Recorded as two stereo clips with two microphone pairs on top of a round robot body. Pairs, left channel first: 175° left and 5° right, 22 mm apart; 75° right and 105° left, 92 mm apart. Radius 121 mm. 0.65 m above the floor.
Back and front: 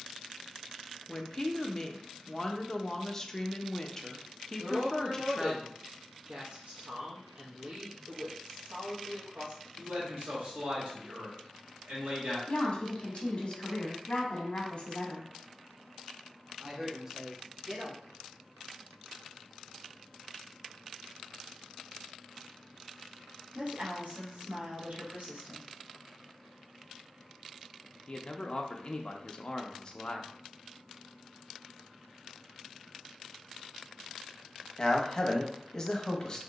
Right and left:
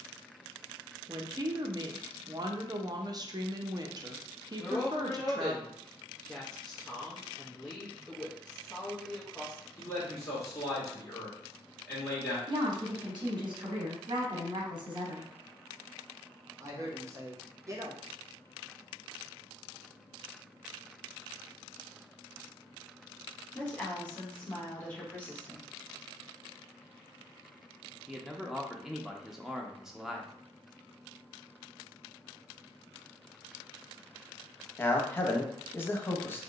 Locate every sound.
1.1 s a woman speaking: 130° left, 0.6 m
4.6 s a woman speaking: 5° right, 0.9 m
9.8 s a man speaking: straight ahead, 1.5 m
12.5 s a woman speaking: 145° left, 0.9 m
16.6 s a man speaking: 60° left, 0.9 m
23.6 s a woman speaking: 15° right, 1.5 m
28.1 s a man speaking: 155° right, 0.6 m
34.8 s a man speaking: 130° right, 0.9 m